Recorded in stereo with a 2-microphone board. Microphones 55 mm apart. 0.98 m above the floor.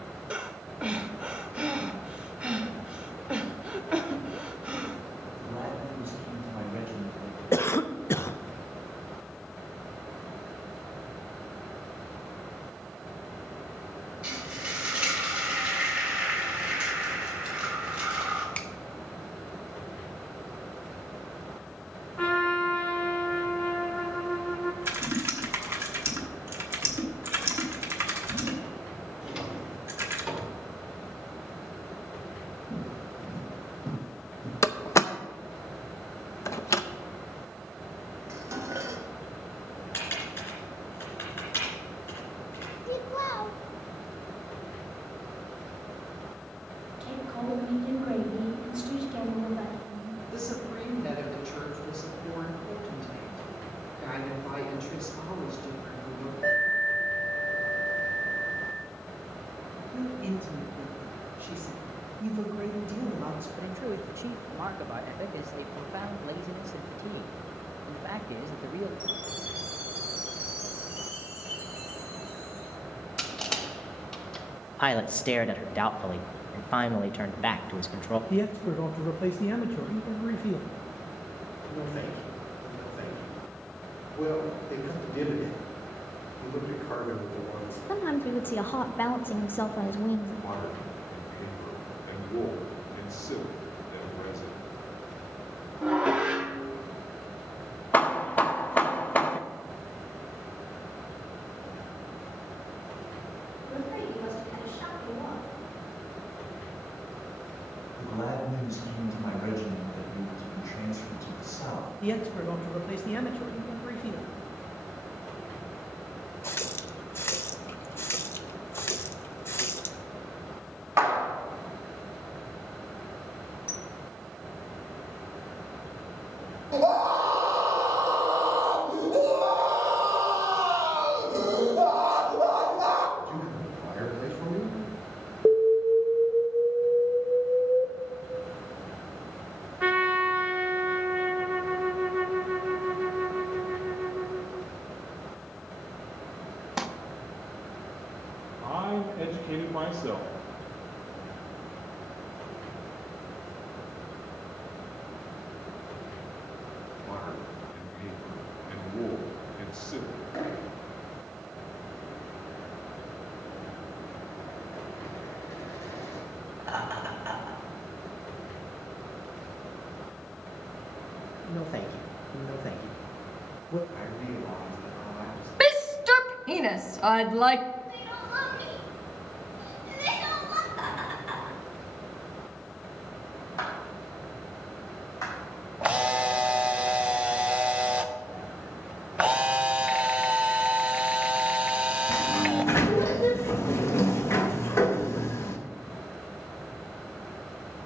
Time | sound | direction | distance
0.3 | breathing | 20° right (ahead or behind) | 0.7 m
5.3 | a man speaking | 30° right (ahead or behind) | 3.5 m
7.5 | a cough | 45° left (ahead or behind) | 0.5 m
14.2 | frying | 20° right (ahead or behind) | 2.5 m
18.6 | a finger snap | 20° left (ahead or behind) | 0.7 m
22.2 | a trumpet | 20° left (ahead or behind) | 1.6 m
24.8 | typing on a keyboard | 50° right (ahead or behind) | 1.2 m
29.2 | a drawer | 15° right (ahead or behind) | 1.7 m
32.7 | footsteps | centre (ahead or behind) | 3 m
34.6 | a door slam | 55° left (ahead or behind) | 0.5 m
38.3 | dishes clattering | 60° right (ahead or behind) | 0.7 m
39.9 | typing on a keyboard | 45° left (ahead or behind) | 3 m
42.9 | a child speaking | 55° left (ahead or behind) | 0.7 m
47.0 | a woman speaking | 15° right (ahead or behind) | 2.5 m
50.3 | a woman speaking | 10° left (ahead or behind) | 3 m
56.4 | an alarm | 35° left (ahead or behind) | 1.8 m
59.9 | a woman speaking | 40° right (ahead or behind) | 1.5 m
63.6 | a man speaking | 55° right (ahead or behind) | 0.6 m
69.0 | a chime | 20° right (ahead or behind) | 4 m
73.2 | crushing | 10° left (ahead or behind) | 1.0 m
74.8 | a man speaking | 20° left (ahead or behind) | 0.5 m
78.3 | a man speaking | 40° left (ahead or behind) | 0.6 m
81.6 | a man speaking | 40° left (ahead or behind) | 3 m
87.9 | a woman speaking | 35° left (ahead or behind) | 0.6 m
90.4 | a man speaking | 85° left | 1.9 m
95.8 | dishes clattering | 20° right (ahead or behind) | 1.0 m
97.9 | hammering | 30° left (ahead or behind) | 0.6 m
103.6 | a woman speaking | 40° left (ahead or behind) | 5.5 m
108.0 | a man speaking | 85° left | 4.5 m
112.0 | a man speaking | 25° left (ahead or behind) | 1.4 m
116.4 | a running tap | 45° left (ahead or behind) | 0.5 m
121.0 | a clap | 50° right (ahead or behind) | 2 m
123.7 | a squeak | 40° left (ahead or behind) | 0.8 m
126.7 | a scream | 65° right (ahead or behind) | 1.9 m
133.2 | a man speaking | 30° right (ahead or behind) | 4 m
135.4 | an alarm | 5° right (ahead or behind) | 0.8 m
139.8 | a trumpet | 25° right (ahead or behind) | 0.6 m
146.8 | crumpling | 5° right (ahead or behind) | 0.6 m
148.6 | a man speaking | 35° right (ahead or behind) | 0.9 m
157.1 | a man speaking | 15° left (ahead or behind) | 1.6 m
160.3 | a dropped coin | 60° left (ahead or behind) | 3.5 m
166.6 | laughter | 50° right (ahead or behind) | 2.5 m
171.4 | a man speaking | 50° left (ahead or behind) | 0.6 m
173.9 | a man speaking | 30° left (ahead or behind) | 2.5 m
175.6 | a shout | 10° right (ahead or behind) | 0.6 m
177.9 | crying | 30° right (ahead or behind) | 3.5 m
180.7 | laughter | 10° right (ahead or behind) | 3 m
183.6 | a clap | 85° left | 4.5 m
185.8 | a camera shutter | 25° right (ahead or behind) | 0.6 m
192.1 | a sliding door | 50° left (ahead or behind) | 0.7 m